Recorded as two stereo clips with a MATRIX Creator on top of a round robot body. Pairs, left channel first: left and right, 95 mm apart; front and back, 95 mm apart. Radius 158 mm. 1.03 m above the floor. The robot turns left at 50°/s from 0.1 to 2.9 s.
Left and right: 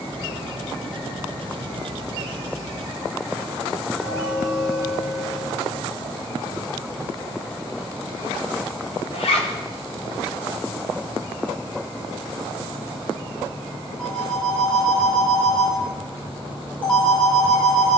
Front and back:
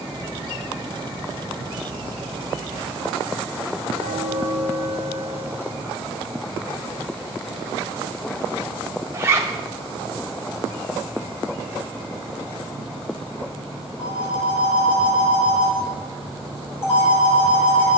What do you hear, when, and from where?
3.9 s a bell: 175° left, 1.5 m
9.1 s a zipper: 115° left, 0.6 m
14.0 s a phone ringing: 15° left, 3 m